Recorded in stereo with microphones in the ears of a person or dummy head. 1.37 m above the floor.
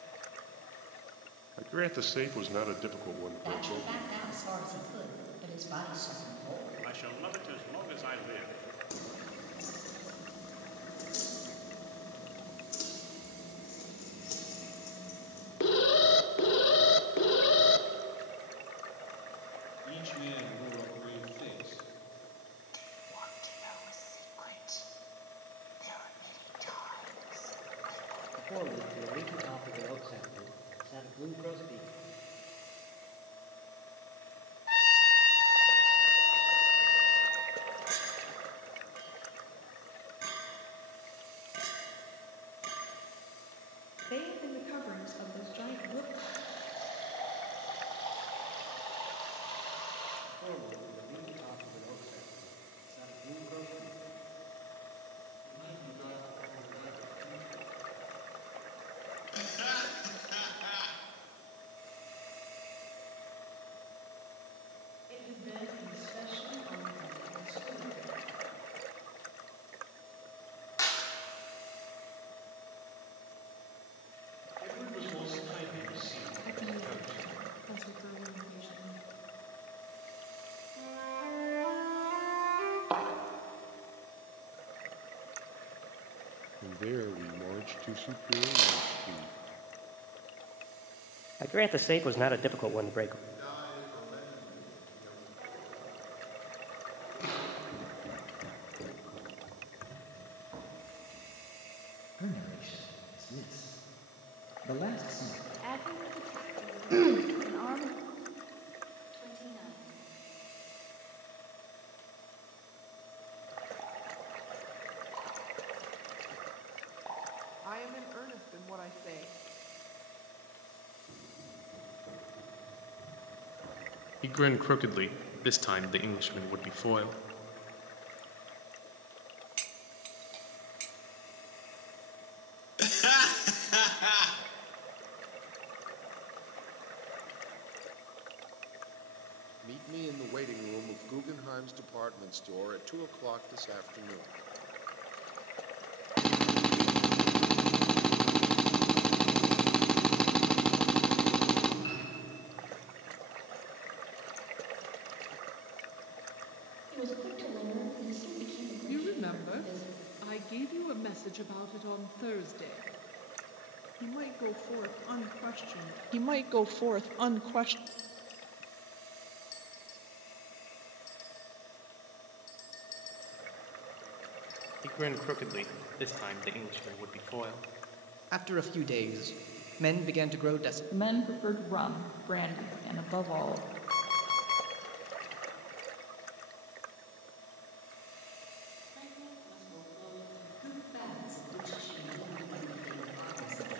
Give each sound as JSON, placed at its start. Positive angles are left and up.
{"t": 1.6, "sound": "a man speaking", "side_deg": -75, "distance_m": 0.9}
{"t": 3.4, "sound": "a woman speaking", "side_deg": -35, "distance_m": 6.5}
{"t": 6.8, "sound": "a man speaking", "side_deg": -85, "distance_m": 2.5}
{"t": 8.9, "sound": "keys jangling", "side_deg": 85, "distance_m": 3.5}
{"t": 15.6, "sound": "an alarm", "side_deg": 60, "distance_m": 1.0}
{"t": 19.9, "sound": "a man speaking", "side_deg": 75, "distance_m": 2.5}
{"t": 22.7, "sound": "whispering", "side_deg": 20, "distance_m": 1.1}
{"t": 28.4, "sound": "a man speaking", "side_deg": 5, "distance_m": 1.7}
{"t": 34.7, "sound": "a trumpet", "side_deg": 70, "distance_m": 1.6}
{"t": 37.9, "sound": "a clink", "side_deg": -50, "distance_m": 6.5}
{"t": 44.1, "sound": "a woman speaking", "side_deg": 45, "distance_m": 2.5}
{"t": 46.1, "sound": "a running tap", "side_deg": 25, "distance_m": 3.5}
{"t": 50.3, "sound": "a man speaking", "side_deg": -65, "distance_m": 3.0}
{"t": 55.4, "sound": "a man speaking", "side_deg": 80, "distance_m": 10.0}
{"t": 59.3, "sound": "laughter", "side_deg": 80, "distance_m": 2.5}
{"t": 65.1, "sound": "a woman speaking", "side_deg": -10, "distance_m": 7.0}
{"t": 70.8, "sound": "a clap", "side_deg": 15, "distance_m": 3.5}
{"t": 74.6, "sound": "a man speaking", "side_deg": 5, "distance_m": 5.0}
{"t": 76.5, "sound": "a woman speaking", "side_deg": 70, "distance_m": 2.0}
{"t": 80.8, "sound": "a flute", "side_deg": -60, "distance_m": 2.5}
{"t": 82.9, "sound": "a thud", "side_deg": -10, "distance_m": 6.0}
{"t": 86.6, "sound": "a man speaking", "side_deg": -35, "distance_m": 0.6}
{"t": 88.3, "sound": "a crack", "side_deg": -55, "distance_m": 3.5}
{"t": 91.4, "sound": "a man speaking", "side_deg": 10, "distance_m": 0.7}
{"t": 93.3, "sound": "a man speaking", "side_deg": 85, "distance_m": 4.5}
{"t": 95.4, "sound": "a drawer", "side_deg": 55, "distance_m": 5.5}
{"t": 97.7, "sound": "footsteps", "side_deg": 0, "distance_m": 1.5}
{"t": 102.2, "sound": "a man speaking", "side_deg": 45, "distance_m": 1.2}
{"t": 105.5, "sound": "a woman speaking", "side_deg": 0, "distance_m": 1.8}
{"t": 106.9, "sound": "throat clearing", "side_deg": -15, "distance_m": 1.3}
{"t": 109.1, "sound": "a woman speaking", "side_deg": 0, "distance_m": 5.0}
{"t": 113.8, "sound": "a pop", "side_deg": 5, "distance_m": 3.5}
{"t": 117.6, "sound": "a woman speaking", "side_deg": -10, "distance_m": 1.0}
{"t": 121.1, "sound": "footsteps", "side_deg": -70, "distance_m": 4.0}
{"t": 124.2, "sound": "a man speaking", "side_deg": 60, "distance_m": 0.7}
{"t": 129.6, "sound": "cutlery clinking", "side_deg": -45, "distance_m": 0.6}
{"t": 132.8, "sound": "laughter", "side_deg": 70, "distance_m": 0.9}
{"t": 139.6, "sound": "a man speaking", "side_deg": -80, "distance_m": 0.8}
{"t": 146.2, "sound": "a drill", "side_deg": 5, "distance_m": 1.1}
{"t": 151.8, "sound": "a piano", "side_deg": 30, "distance_m": 6.5}
{"t": 156.9, "sound": "a woman speaking", "side_deg": -40, "distance_m": 6.0}
{"t": 158.9, "sound": "a woman speaking", "side_deg": 55, "distance_m": 0.7}
{"t": 164.0, "sound": "a woman speaking", "side_deg": 60, "distance_m": 0.8}
{"t": 166.1, "sound": "a woman speaking", "side_deg": -30, "distance_m": 0.6}
{"t": 167.9, "sound": "a bell", "side_deg": 75, "distance_m": 3.5}
{"t": 174.8, "sound": "a man speaking", "side_deg": 10, "distance_m": 1.3}
{"t": 178.3, "sound": "a man speaking", "side_deg": -75, "distance_m": 1.2}
{"t": 180.9, "sound": "a woman speaking", "side_deg": 30, "distance_m": 1.3}
{"t": 183.9, "sound": "an alarm clock", "side_deg": 25, "distance_m": 0.6}
{"t": 188.9, "sound": "a woman speaking", "side_deg": -30, "distance_m": 4.5}
{"t": 190.6, "sound": "a woman speaking", "side_deg": 70, "distance_m": 5.5}